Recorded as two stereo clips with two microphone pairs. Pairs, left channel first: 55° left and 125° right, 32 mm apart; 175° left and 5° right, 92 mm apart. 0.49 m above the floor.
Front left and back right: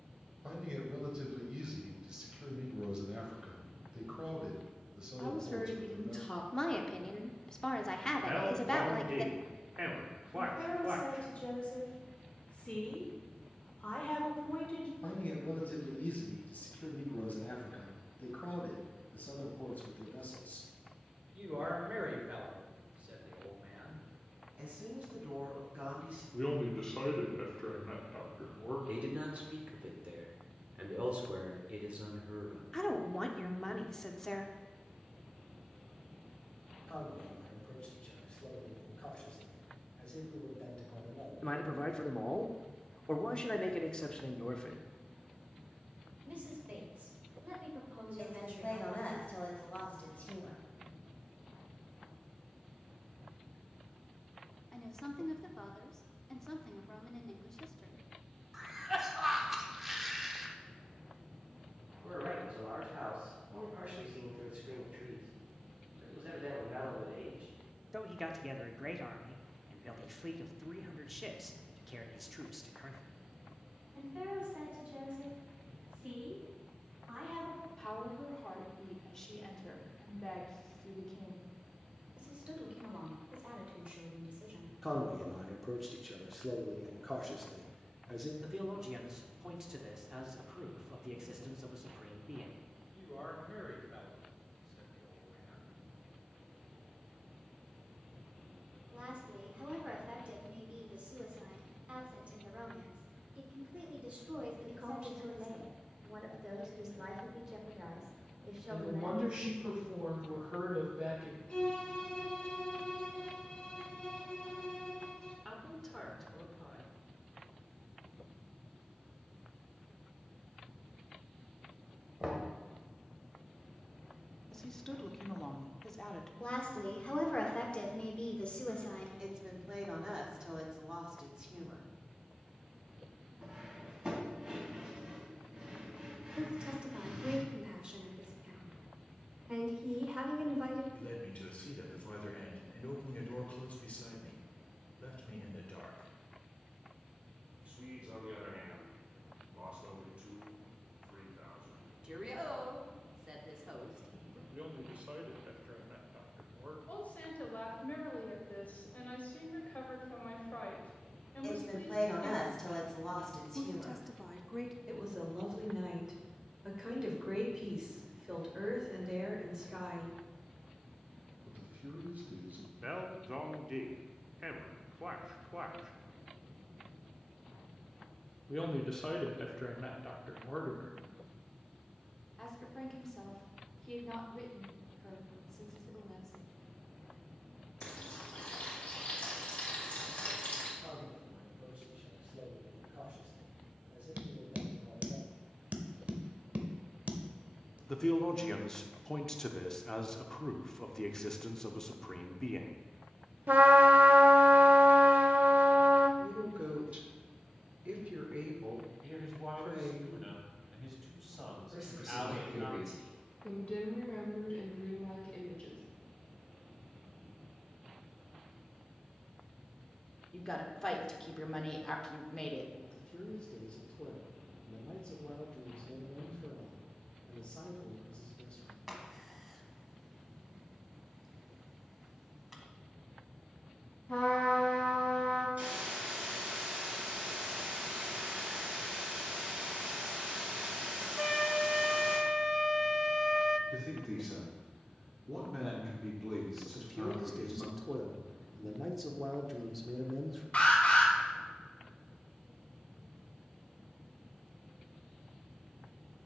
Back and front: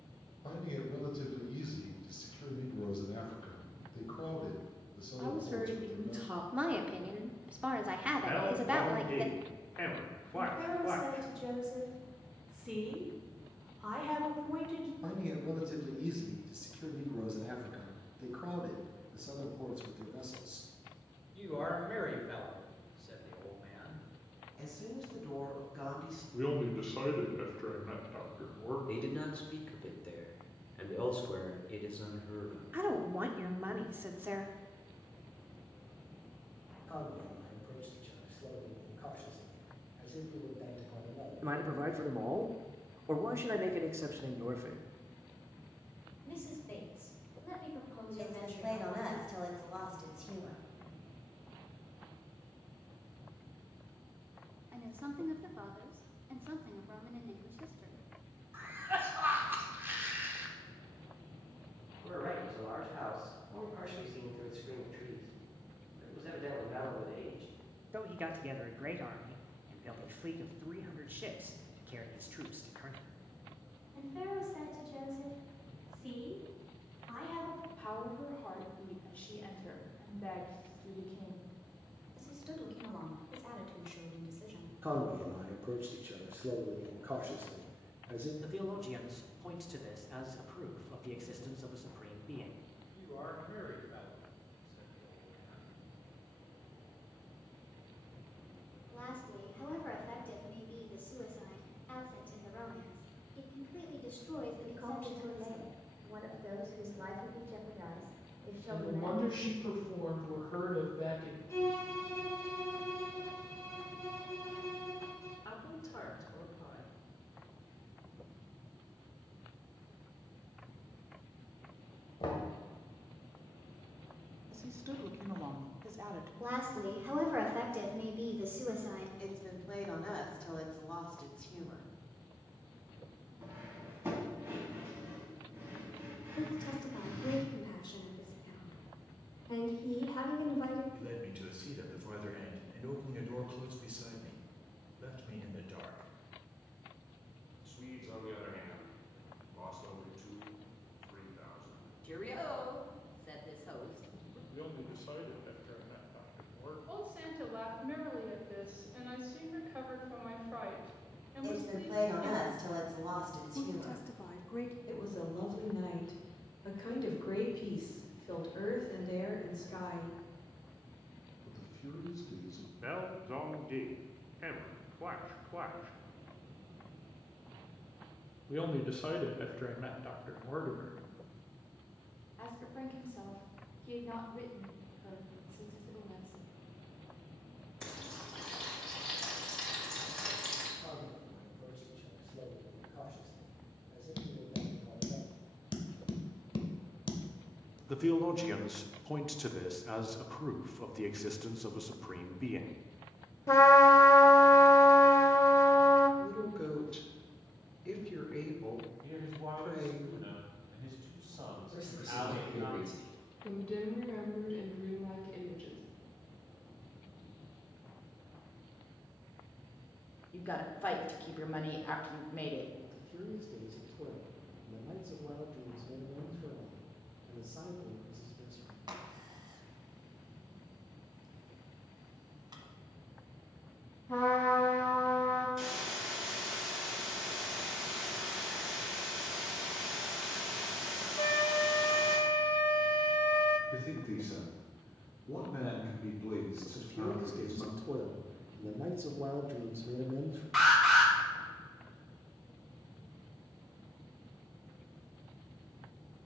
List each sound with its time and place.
0.4 s a man speaking: 175° left, 2 m
5.2 s a woman speaking: 35° left, 0.8 m
6.5 s a woman speaking: 45° left, 0.8 m
8.2 s a man speaking: 135° right, 1.5 m
10.3 s a woman speaking: 70° left, 1.5 m
15.0 s a man speaking: 75° left, 2.5 m
21.4 s a man speaking: 100° right, 1.6 m
24.6 s a woman speaking: 105° right, 3.5 m
26.3 s a man speaking: 90° left, 1.0 m
28.9 s a man speaking: 115° right, 1.4 m
32.7 s a woman speaking: 15° left, 0.7 m
36.9 s a man speaking: 105° left, 2.5 m
41.4 s a man speaking: 30° left, 0.8 m
46.2 s a woman speaking: 125° right, 2 m
48.2 s a woman speaking: 75° left, 2.5 m
54.7 s a woman speaking: 20° left, 0.7 m
58.5 s a cough: 50° right, 1.1 m
62.0 s a man speaking: 90° right, 3.5 m
67.9 s a man speaking: 35° right, 0.7 m
74.0 s a woman speaking: 90° right, 3.5 m
77.8 s a woman speaking: 110° left, 1.4 m
82.2 s a woman speaking: 90° right, 1.8 m
84.8 s a man speaking: 35° right, 0.9 m
88.4 s a man speaking: 90° right, 0.9 m
92.9 s a man speaking: 140° left, 3 m
98.9 s a woman speaking: 125° right, 1.6 m
104.6 s a woman speaking: 60° right, 1.6 m
108.7 s a woman speaking: 175° right, 3.5 m
111.5 s a violin: 115° left, 2.0 m
115.5 s a woman speaking: 135° left, 1.5 m
122.2 s knocking: 165° left, 1.7 m
124.5 s a woman speaking: 5° right, 0.8 m
126.4 s a woman speaking: 45° left, 1.1 m
129.2 s a woman speaking: 130° right, 1.3 m
133.4 s cutlery clinking: 70° right, 2.5 m
136.4 s a woman speaking: straight behind, 1.5 m
140.9 s a man speaking: 65° left, 1.8 m
147.7 s a man speaking: 100° right, 1.8 m
152.0 s a woman speaking: 135° right, 1.2 m
154.5 s a man speaking: 155° right, 1.5 m
156.9 s a woman speaking: 65° left, 1.8 m
161.4 s a woman speaking: 15° right, 1.9 m
163.6 s a woman speaking: 140° left, 0.8 m
164.9 s a woman speaking: 165° left, 2 m
171.4 s a man speaking: 140° right, 2.5 m
172.8 s a man speaking: 60° right, 0.8 m
178.5 s a man speaking: 105° left, 0.7 m
182.4 s a woman speaking: 120° left, 1.5 m
187.8 s frying: 90° left, 2.5 m
190.8 s a man speaking: 120° right, 2.5 m
194.2 s tapping: 165° right, 0.8 m
197.9 s a man speaking: 85° left, 0.7 m
203.5 s a trumpet: 135° right, 0.5 m
206.2 s a woman speaking: 105° right, 1.3 m
209.0 s a man speaking: 40° right, 2 m
211.7 s a man speaking: 150° left, 3.5 m
213.4 s a woman speaking: 100° left, 2 m
220.3 s a woman speaking: 115° left, 1.1 m
222.8 s a man speaking: 40° left, 1.1 m
228.9 s a crack: 40° right, 1.1 m
234.1 s a trumpet: 110° left, 2 m
235.6 s a hiss: 90° right, 3.5 m
241.2 s a flute: 150° left, 0.7 m
243.7 s a man speaking: 150° left, 1.2 m
246.7 s a man speaking: 40° right, 1.0 m
250.5 s an alarm: 80° left, 2.5 m